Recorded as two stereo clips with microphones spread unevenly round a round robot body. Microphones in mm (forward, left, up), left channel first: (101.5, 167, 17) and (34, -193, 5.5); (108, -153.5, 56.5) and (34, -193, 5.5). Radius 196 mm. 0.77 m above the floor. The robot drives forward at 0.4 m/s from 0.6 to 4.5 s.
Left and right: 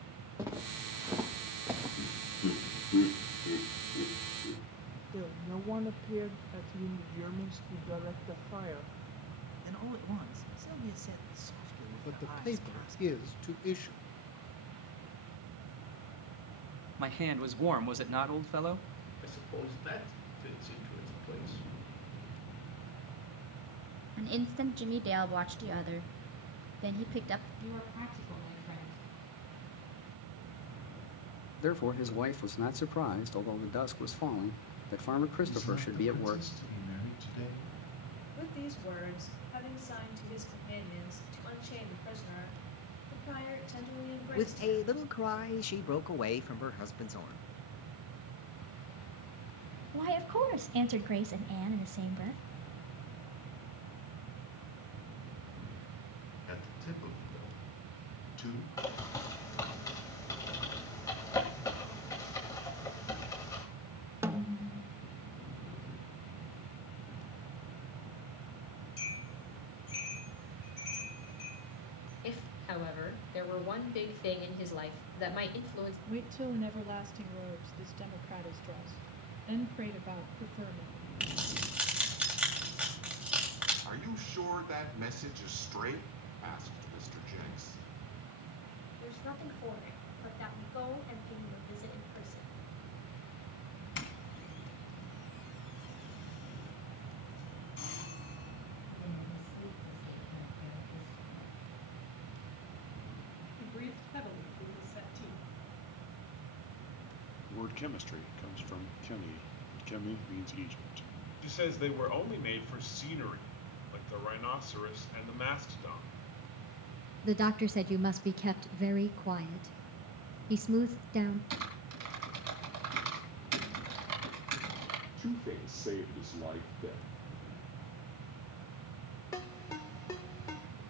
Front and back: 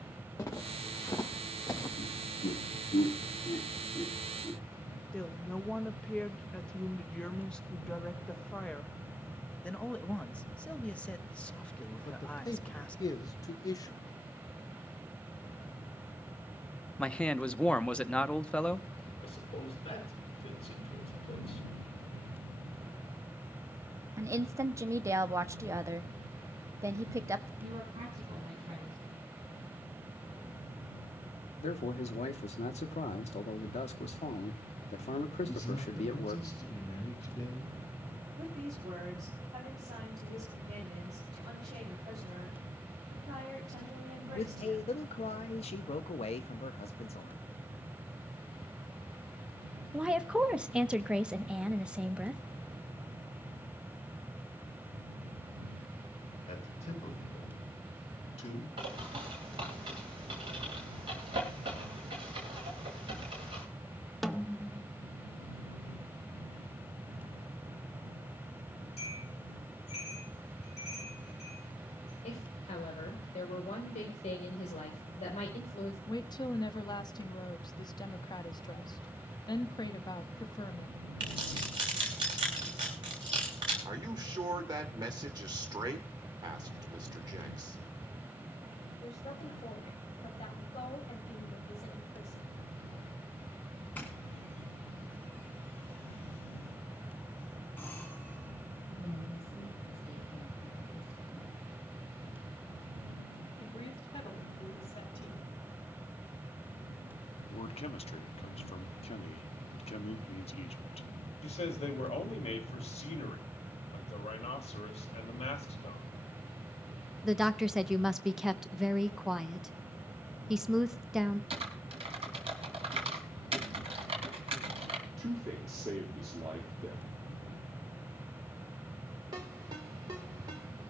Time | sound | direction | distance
0.4 | footsteps | 20° right | 4 m
2.0 | laughter | 60° left | 1.1 m
5.1 | a woman speaking | 160° right | 0.9 m
9.6 | a man speaking | 75° right | 1.2 m
12.1 | a man speaking | 105° left | 0.7 m
17.0 | a man speaking | 70° right | 1.2 m
19.2 | a man speaking | 20° left | 9.5 m
24.2 | a woman speaking | 155° right | 0.7 m
27.6 | a woman speaking | straight behind | 5.5 m
31.6 | a man speaking | 40° left | 1.2 m
35.5 | a man speaking | 95° left | 8 m
38.4 | a woman speaking | 150° left | 3.5 m
44.4 | a man speaking | 50° left | 0.6 m
49.9 | a woman speaking | 110° right | 1.1 m
56.5 | a man speaking | 30° left | 5.5 m
58.8 | a bird | 160° left | 2 m
64.2 | a snare drum | 20° right | 0.7 m
69.0 | a bell | 45° left | 9.5 m
72.2 | a woman speaking | 65° left | 4 m
76.1 | a woman speaking | 40° right | 1.4 m
81.2 | keys jangling | 175° left | 3 m
83.8 | a man speaking | 150° right | 3 m
89.0 | a woman speaking | 35° left | 5.5 m
94.0 | a doorbell | 135° left | 2 m
98.9 | a woman speaking | 100° left | 9 m
103.6 | a woman speaking | 15° left | 7.5 m
107.5 | a man speaking | 15° left | 1.3 m
111.4 | a man speaking | 40° left | 3 m
117.2 | a woman speaking | 150° right | 0.9 m
121.5 | typing on a keyboard | 155° right | 3.5 m
125.2 | a man speaking | 175° right | 1.9 m
129.3 | a ringtone | 165° left | 1.6 m